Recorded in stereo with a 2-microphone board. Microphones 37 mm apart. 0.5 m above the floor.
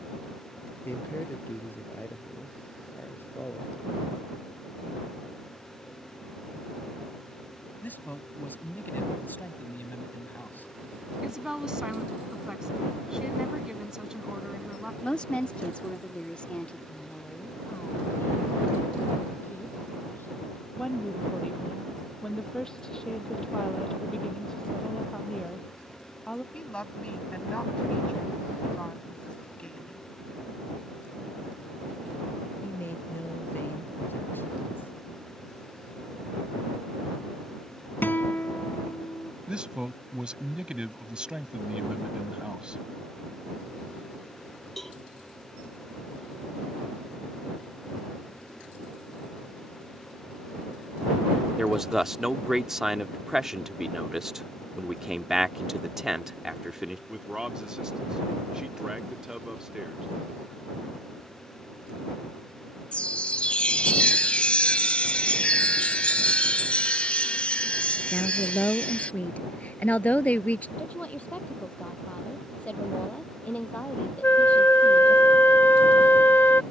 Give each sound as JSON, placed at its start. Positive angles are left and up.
{"t": 0.8, "sound": "a man speaking", "side_deg": 70}
{"t": 7.8, "sound": "a man speaking", "side_deg": 55}
{"t": 11.2, "sound": "a woman speaking", "side_deg": -20}
{"t": 15.0, "sound": "a woman speaking", "side_deg": 30}
{"t": 16.9, "sound": "a woman speaking", "side_deg": 70}
{"t": 20.8, "sound": "a woman speaking", "side_deg": 15}
{"t": 26.5, "sound": "a woman speaking", "side_deg": 30}
{"t": 32.6, "sound": "a woman speaking", "side_deg": 60}
{"t": 38.0, "sound": "a guitar", "side_deg": 65}
{"t": 39.5, "sound": "a man speaking", "side_deg": -25}
{"t": 44.8, "sound": "a cowbell", "side_deg": 5}
{"t": 51.6, "sound": "a man speaking", "side_deg": -15}
{"t": 57.1, "sound": "a man speaking", "side_deg": -20}
{"t": 62.9, "sound": "a chime", "side_deg": 35}
{"t": 68.1, "sound": "a woman speaking", "side_deg": 40}
{"t": 70.8, "sound": "a woman speaking", "side_deg": 35}
{"t": 74.2, "sound": "a flute", "side_deg": 70}